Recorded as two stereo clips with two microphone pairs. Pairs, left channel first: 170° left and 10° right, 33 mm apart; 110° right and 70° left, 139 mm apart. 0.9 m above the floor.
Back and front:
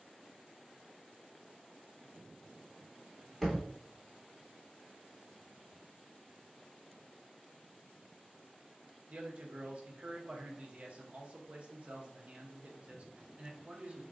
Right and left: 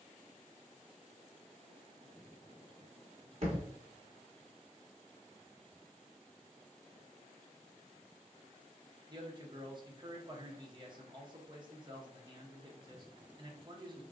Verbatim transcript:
The other two girls, encouraged by her enthusiasm, also placed themselves at the hands of the hypnotist and had plunges with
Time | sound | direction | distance
3.4 | a thud | 85° left | 1.4 m
9.1 | a man speaking | 25° left | 0.7 m